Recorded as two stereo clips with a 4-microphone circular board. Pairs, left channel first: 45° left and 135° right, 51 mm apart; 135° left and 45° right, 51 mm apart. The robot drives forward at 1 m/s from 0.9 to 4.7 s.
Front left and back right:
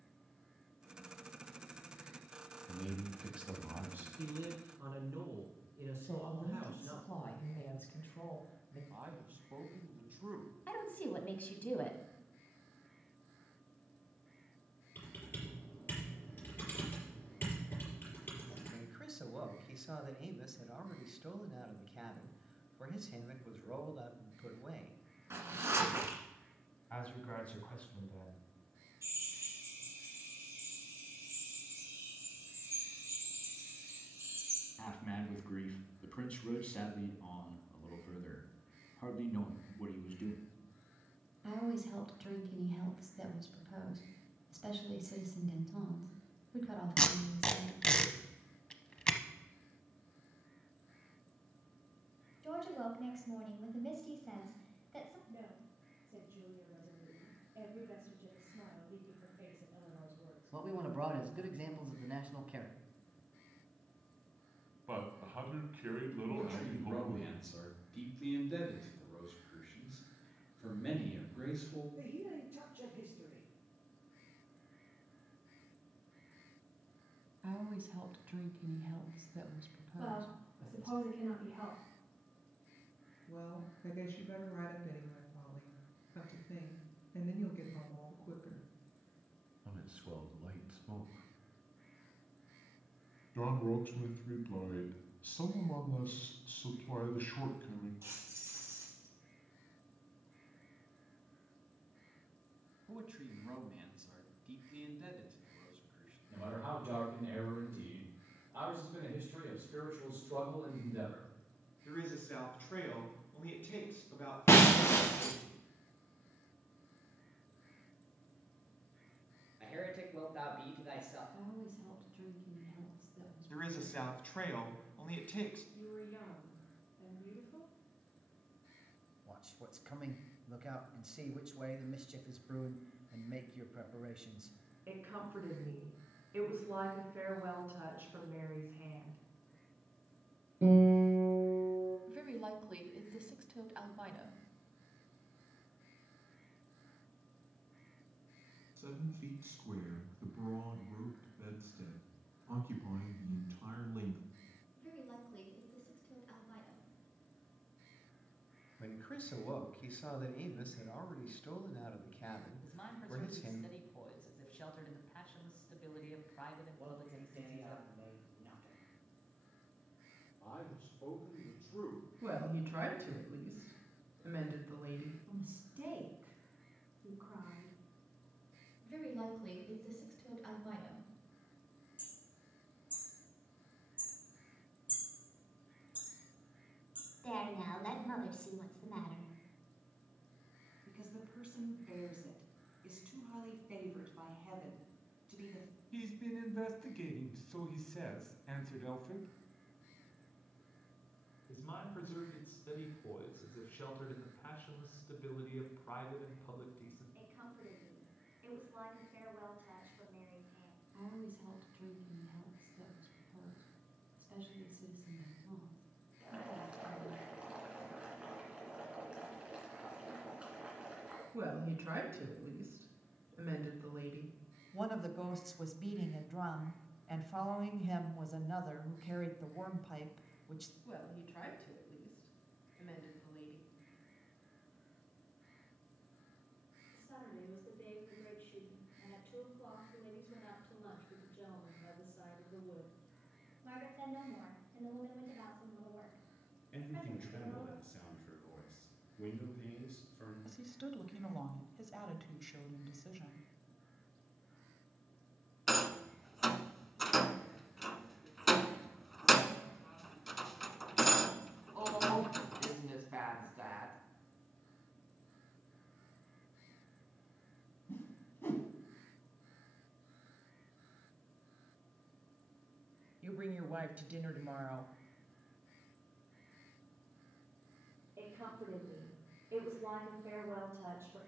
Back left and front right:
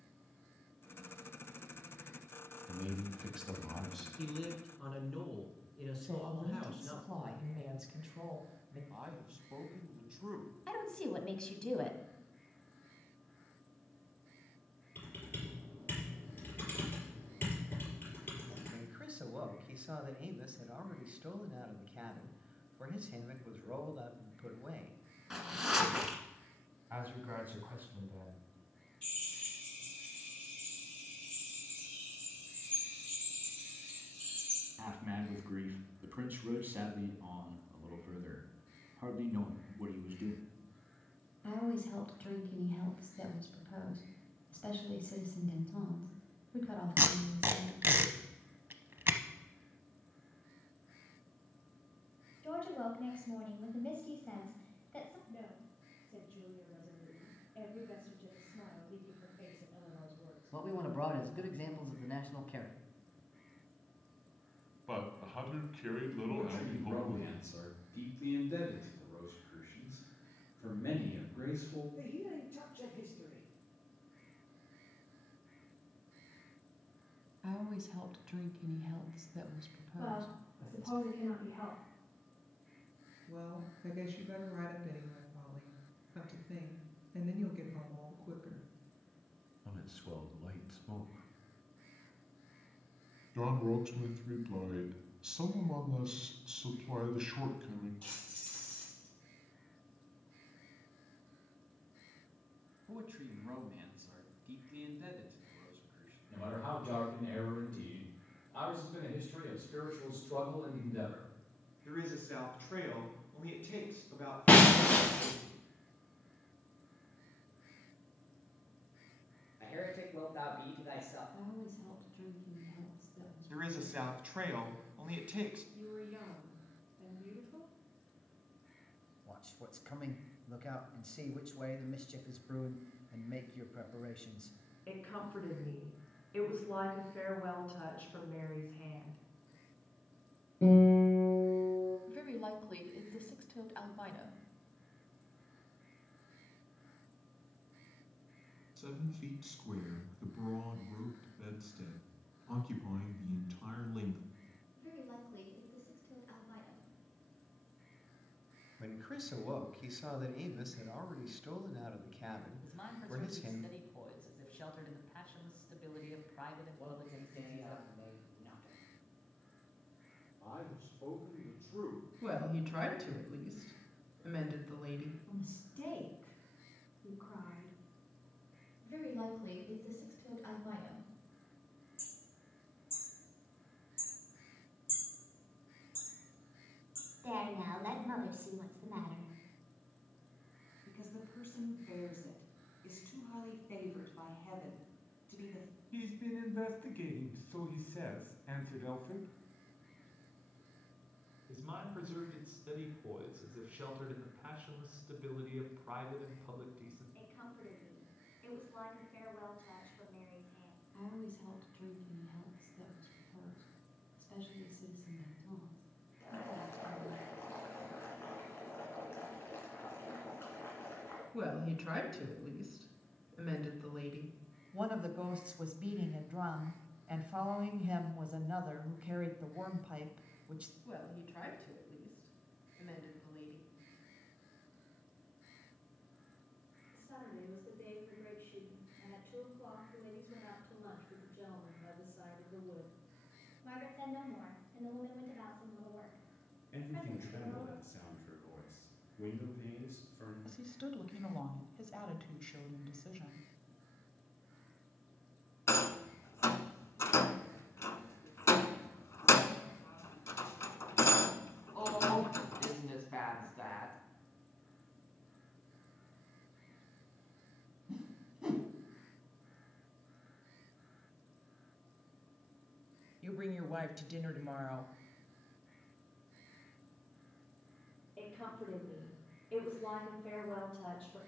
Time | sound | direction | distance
2.7 | a man speaking | 45° right | 1.3 m
4.2 | a man speaking | 140° right | 2 m
6.0 | a woman speaking | 30° left | 1.9 m
8.9 | a man speaking | 110° right | 1.4 m
10.7 | a woman speaking | 70° left | 1.4 m
14.9 | typing on a keyboard | 90° left | 5 m
18.7 | a man speaking | 65° right | 1.0 m
25.3 | a zipper | 130° right | 2 m
26.9 | a man speaking | 5° right | 2.5 m
29.0 | a drill | 155° right | 5 m
34.8 | a man speaking | 10° right | 1.5 m
41.4 | a woman speaking | 145° left | 1.6 m
47.0 | tape being pulled | 20° right | 0.7 m
52.4 | a woman speaking | 125° left | 1.3 m
55.3 | a woman speaking | 165° right | 5 m
60.5 | a man speaking | 175° left | 1.4 m
64.9 | a man speaking | 130° right | 1.6 m
66.3 | a man speaking | 125° left | 4 m
71.9 | a man speaking | 170° right | 5.5 m
77.4 | a woman speaking | 115° right | 1.2 m
80.0 | a woman speaking | 145° left | 3.5 m
83.3 | a woman speaking | 45° left | 3 m
89.7 | a man speaking | 150° right | 1.0 m
93.3 | a man speaking | 20° left | 1.3 m
98.0 | keys jangling | 160° right | 4.5 m
102.8 | a man speaking | 85° right | 1.3 m
106.3 | a man speaking | 160° right | 5.5 m
111.8 | a man speaking | 90° left | 4 m
114.5 | breaking glass | 75° left | 1.8 m
119.6 | a man speaking | 155° left | 4 m
121.3 | a woman speaking | 170° left | 3.5 m
123.5 | a man speaking | 5° left | 1.4 m
125.7 | a woman speaking | 20° left | 2.5 m
129.3 | a man speaking | 175° left | 0.9 m
134.9 | a woman speaking | 170° right | 3 m
140.6 | a guitar | straight behind | 5.5 m
142.1 | a woman speaking | 170° left | 1.2 m
148.8 | a man speaking | 130° right | 2 m
154.8 | a woman speaking | 105° left | 4 m
158.8 | a man speaking | 35° left | 1.2 m
162.6 | a man speaking | 90° left | 1.9 m
166.8 | a man speaking | straight behind | 5.5 m
170.4 | a man speaking | 100° left | 4.5 m
172.2 | a woman speaking | 135° right | 2.5 m
175.3 | a woman speaking | straight behind | 2.5 m
178.8 | a woman speaking | 125° left | 4.5 m
182.0 | hammering | 170° left | 5.5 m
187.2 | a woman speaking | 10° right | 2 m
190.9 | a woman speaking | 165° left | 2.5 m
195.9 | a man speaking | 115° left | 1.5 m
201.5 | a man speaking | 10° left | 2.5 m
207.2 | a woman speaking | 175° right | 3 m
210.9 | a woman speaking | 175° right | 2.5 m
216.2 | boiling | 160° left | 2.5 m
221.3 | a woman speaking | 135° right | 2.5 m
224.7 | a woman speaking | 40° right | 1.1 m
230.8 | a woman speaking | 90° left | 1.8 m
236.9 | a woman speaking | 90° left | 5.5 m
243.6 | a woman speaking | 175° right | 4.5 m
246.7 | a man speaking | 110° left | 3.5 m
250.4 | a woman speaking | 140° left | 1.0 m
255.7 | a rattle | 130° left | 0.6 m
261.8 | a woman speaking | straight behind | 2 m
267.9 | a whoosh | 25° left | 1.1 m
273.2 | a woman speaking | 130° right | 1.1 m
278.2 | a woman speaking | 155° right | 5.5 m